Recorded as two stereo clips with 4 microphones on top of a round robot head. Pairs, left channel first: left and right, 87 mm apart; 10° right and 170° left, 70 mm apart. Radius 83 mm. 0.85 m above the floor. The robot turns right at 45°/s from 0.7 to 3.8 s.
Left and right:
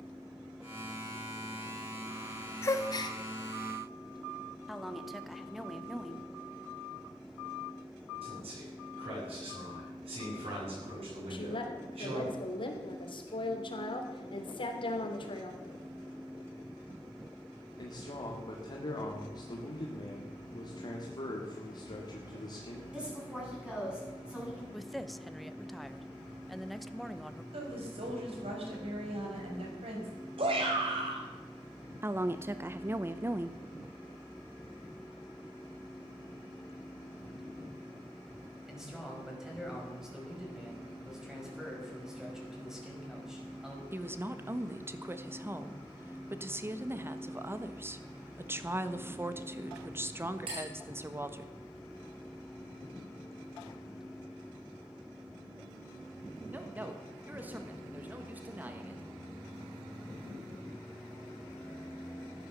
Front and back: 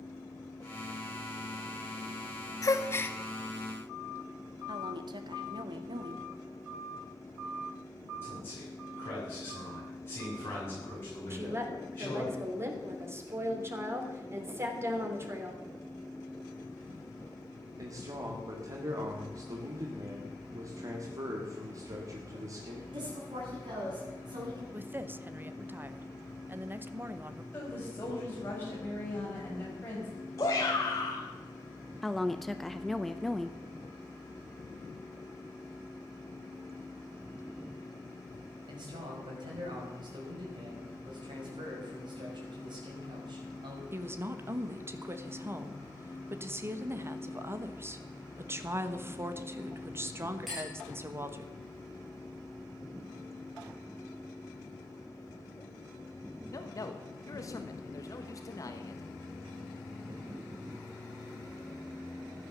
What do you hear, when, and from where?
2.6 s a gasp: 30° left, 1.1 m; by 3.2 s 55° left, 1.1 m
4.7 s a woman speaking: straight behind, 1.6 m
8.2 s a man speaking: 75° right, 10 m
11.3 s a woman speaking: 115° left, 3 m
17.8 s a man speaking: 130° left, 1.9 m
22.9 s a woman speaking: 170° right, 7.5 m
24.7 s a woman speaking: straight behind, 0.9 m
27.5 s a woman speaking: 80° right, 5 m
30.4 s a shout: 65° right, 3.5 m
32.0 s a woman speaking: 95° right, 0.7 m
38.7 s a man speaking: 175° right, 5 m
43.9 s a woman speaking: 145° right, 1.2 m
50.5 s a clink: 100° right, 6 m
56.5 s a man speaking: 25° right, 1.3 m